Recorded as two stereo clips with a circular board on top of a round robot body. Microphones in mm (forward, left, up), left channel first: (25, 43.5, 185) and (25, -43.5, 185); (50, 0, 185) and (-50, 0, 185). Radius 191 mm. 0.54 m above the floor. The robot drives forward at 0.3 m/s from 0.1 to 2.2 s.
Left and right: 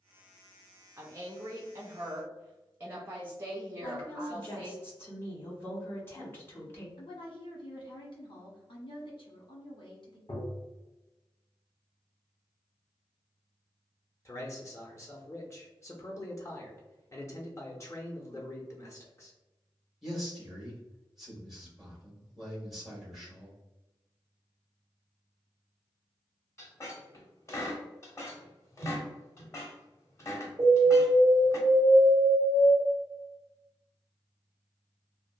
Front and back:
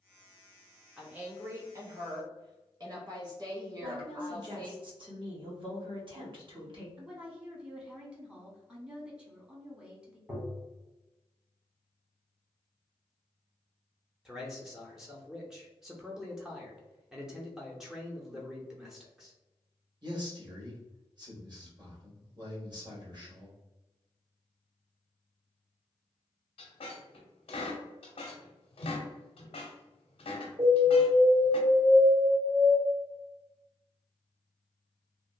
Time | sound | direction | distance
1.0 | a woman speaking | 105° right | 0.7 m
3.8 | a woman speaking | 150° left | 1.3 m
7.0 | a woman speaking | 100° left | 1.2 m
10.3 | tapping | 115° left | 1.5 m
14.2 | a man speaking | 100° left | 0.8 m
20.0 | a man speaking | 175° right | 1.5 m
26.6 | a squeak | 30° left | 0.5 m
30.6 | an alarm | 175° left | 1.3 m